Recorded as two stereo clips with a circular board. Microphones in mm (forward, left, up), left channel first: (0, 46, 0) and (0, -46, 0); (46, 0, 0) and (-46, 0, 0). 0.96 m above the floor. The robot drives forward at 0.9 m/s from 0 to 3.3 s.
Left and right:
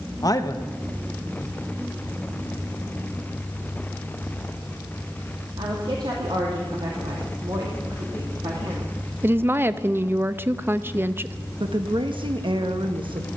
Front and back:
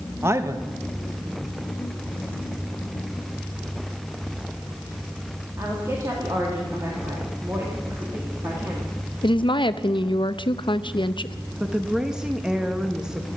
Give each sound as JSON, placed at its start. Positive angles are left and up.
{"t": 0.2, "sound": "a man speaking", "azimuth_deg": 120, "distance_m": 1.1}
{"t": 5.6, "sound": "a woman speaking", "azimuth_deg": -120, "distance_m": 2.5}
{"t": 9.2, "sound": "a woman speaking", "azimuth_deg": -25, "distance_m": 0.6}
{"t": 11.6, "sound": "a woman speaking", "azimuth_deg": -95, "distance_m": 1.1}